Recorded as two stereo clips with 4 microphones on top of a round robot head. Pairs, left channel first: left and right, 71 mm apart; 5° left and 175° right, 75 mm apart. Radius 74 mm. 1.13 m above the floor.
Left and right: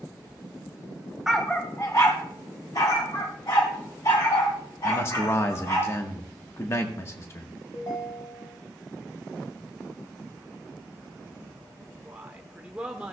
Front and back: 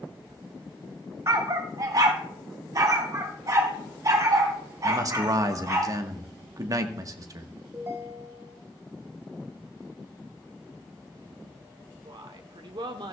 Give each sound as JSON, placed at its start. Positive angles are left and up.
{"t": 1.3, "sound": "a dog barking", "azimuth_deg": -170, "distance_m": 0.7}
{"t": 4.8, "sound": "a man speaking", "azimuth_deg": 145, "distance_m": 1.4}
{"t": 7.7, "sound": "a ringtone", "azimuth_deg": 130, "distance_m": 4.5}
{"t": 12.1, "sound": "a woman speaking", "azimuth_deg": -165, "distance_m": 1.6}